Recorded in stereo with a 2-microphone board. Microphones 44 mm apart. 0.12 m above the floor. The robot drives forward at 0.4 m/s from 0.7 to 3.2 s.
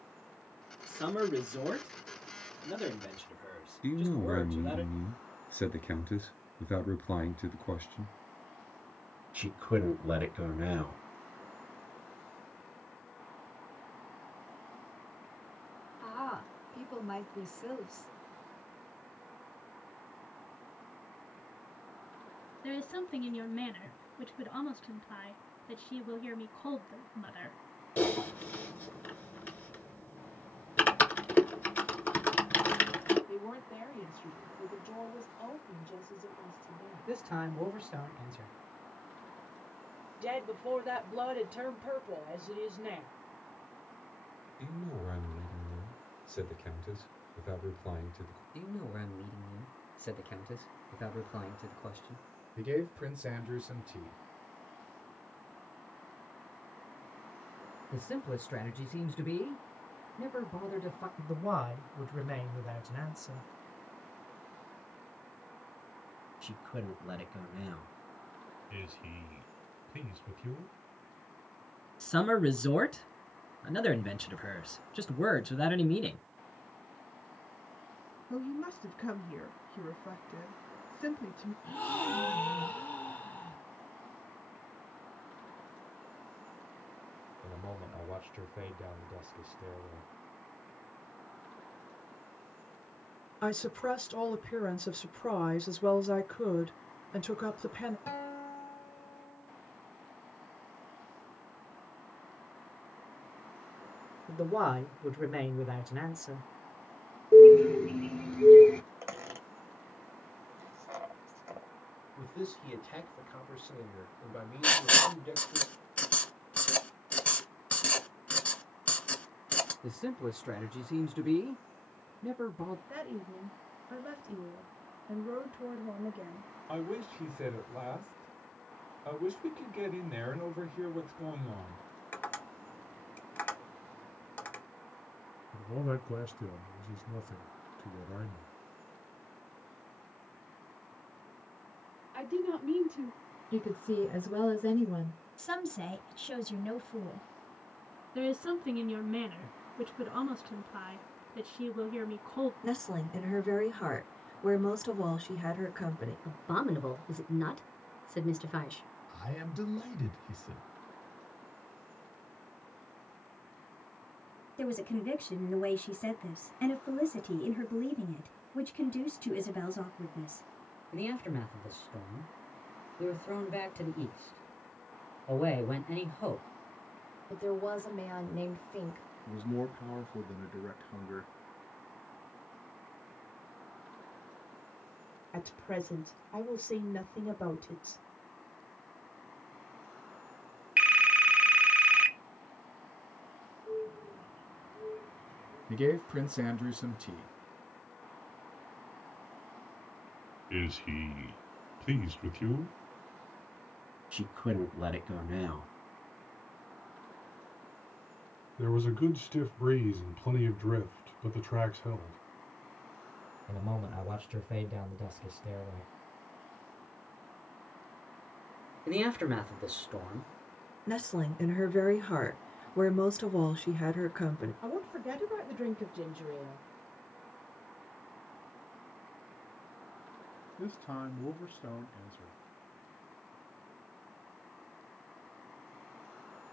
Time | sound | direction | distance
0.9 | a man speaking | 30° right (ahead or behind) | 1.4 m
3.8 | a man speaking | 45° left (ahead or behind) | 1.4 m
9.3 | a man speaking | 30° right (ahead or behind) | 1.9 m
16.0 | a woman speaking | 15° left (ahead or behind) | 1.1 m
22.6 | a woman speaking | 35° left (ahead or behind) | 1.6 m
28.0 | typing on a keyboard | 45° left (ahead or behind) | 1.2 m
33.3 | a woman speaking | 45° left (ahead or behind) | 2.5 m
37.1 | a man speaking | 20° right (ahead or behind) | 2.5 m
40.2 | a woman speaking | 35° right (ahead or behind) | 1.7 m
44.6 | a man speaking | 25° left (ahead or behind) | 2.5 m
48.5 | a man speaking | 40° left (ahead or behind) | 1.7 m
52.6 | a man speaking | 25° right (ahead or behind) | 2.5 m
57.9 | a man speaking | 45° left (ahead or behind) | 1.9 m
61.2 | a man speaking | centre (ahead or behind) | 1.4 m
66.4 | a man speaking | 15° right (ahead or behind) | 1.3 m
68.7 | a man speaking | 25° right (ahead or behind) | 2.5 m
72.0 | a man speaking | 15° left (ahead or behind) | 1.1 m
78.3 | a woman speaking | 35° left (ahead or behind) | 1.4 m
81.6 | a gasp | 45° left (ahead or behind) | 2.5 m
87.4 | a man speaking | 25° right (ahead or behind) | 2.5 m
93.4 | a woman speaking | 25° left (ahead or behind) | 1.4 m
98.1 | a guitar | 50° left (ahead or behind) | 2.5 m
104.3 | a man speaking | 10° right (ahead or behind) | 1.6 m
107.3 | a bird | 25° left (ahead or behind) | 0.6 m
109.0 | a squeak | 80° right | 0.7 m
112.2 | a man speaking | 35° left (ahead or behind) | 2.5 m
114.6 | writing | 30° left (ahead or behind) | 0.7 m
119.8 | a man speaking | 15° right (ahead or behind) | 1.3 m
122.9 | a woman speaking | 35° right (ahead or behind) | 1.3 m
126.7 | a man speaking | 25° right (ahead or behind) | 2 m
132.1 | tapping | 45° left (ahead or behind) | 1.8 m
135.5 | a man speaking | 20° left (ahead or behind) | 1.1 m
142.1 | a woman speaking | 30° right (ahead or behind) | 2 m
143.5 | a woman speaking | 40° left (ahead or behind) | 2 m
145.4 | a woman speaking | 20° left (ahead or behind) | 1.5 m
148.2 | a woman speaking | 25° right (ahead or behind) | 1.3 m
152.6 | a woman speaking | 15° left (ahead or behind) | 1.4 m
156.2 | a woman speaking | 20° left (ahead or behind) | 1.3 m
159.1 | a man speaking | 15° left (ahead or behind) | 2.5 m
164.6 | a woman speaking | 45° left (ahead or behind) | 2.5 m
170.9 | a man speaking | 45° left (ahead or behind) | 2 m
177.3 | a woman speaking | 40° left (ahead or behind) | 2.5 m
179.3 | a man speaking | 30° left (ahead or behind) | 1.3 m
185.3 | a woman speaking | 35° left (ahead or behind) | 2.5 m
190.8 | a phone ringing | 25° right (ahead or behind) | 0.7 m
193.7 | a bird | 35° left (ahead or behind) | 2.5 m
195.7 | a man speaking | 25° right (ahead or behind) | 1.2 m
200.5 | a man speaking | 10° right (ahead or behind) | 1.9 m
204.1 | a man speaking | 30° right (ahead or behind) | 1.4 m
208.6 | a man speaking | 50° left (ahead or behind) | 2 m
213.5 | a man speaking | 25° right (ahead or behind) | 2.5 m
218.9 | a man speaking | 25° right (ahead or behind) | 1.8 m
220.9 | a woman speaking | 30° left (ahead or behind) | 1.3 m
224.6 | a woman speaking | 25° right (ahead or behind) | 1.3 m
230.6 | a man speaking | 45° left (ahead or behind) | 1.4 m